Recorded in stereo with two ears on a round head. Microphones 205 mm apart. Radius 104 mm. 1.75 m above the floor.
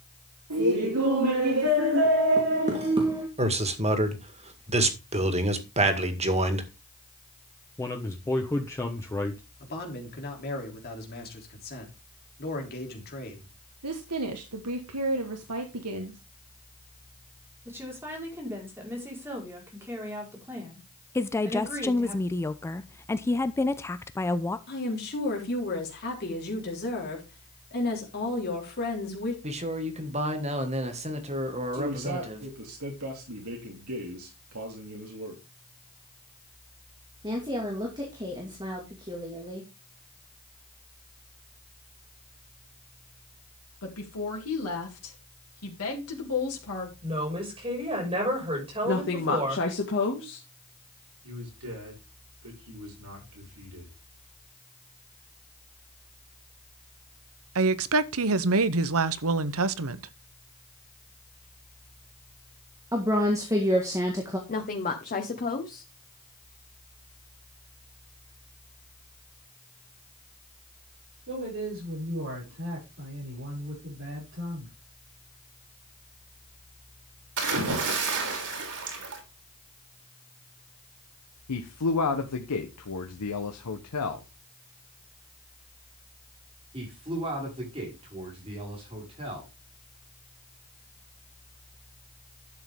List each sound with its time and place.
0.5 s laughter: 70° right (ahead or behind), 4 m; by 3.3 s 5° right (ahead or behind), 1.6 m
3.4 s a man speaking: 30° right (ahead or behind), 2.0 m
7.8 s a man speaking: 10° left (ahead or behind), 1.1 m
9.6 s a man speaking: 45° left (ahead or behind), 3.5 m
13.8 s a woman speaking: 75° right (ahead or behind), 1.5 m
17.6 s a woman speaking: 10° right (ahead or behind), 4.5 m
21.1 s a woman speaking: 10° left (ahead or behind), 0.6 m
24.7 s a woman speaking: 45° left (ahead or behind), 4 m
29.4 s a man speaking: 30° right (ahead or behind), 2.0 m
31.7 s a man speaking: 65° right (ahead or behind), 3 m
37.2 s a woman speaking: 20° right (ahead or behind), 2.5 m
43.8 s a woman speaking: 75° left (ahead or behind), 3 m
47.0 s a woman speaking: 25° right (ahead or behind), 6 m
48.9 s a woman speaking: 50° left (ahead or behind), 2 m
51.2 s a man speaking: 70° right (ahead or behind), 7 m
57.5 s a woman speaking: 65° right (ahead or behind), 0.8 m
62.9 s a woman speaking: 15° right (ahead or behind), 1.8 m
64.5 s a woman speaking: 40° left (ahead or behind), 1.3 m
71.3 s a man speaking: 55° right (ahead or behind), 7 m
77.4 s a splash: 75° right (ahead or behind), 3.5 m
81.5 s a man speaking: 80° left, 1.2 m
86.7 s a man speaking: 25° right (ahead or behind), 6 m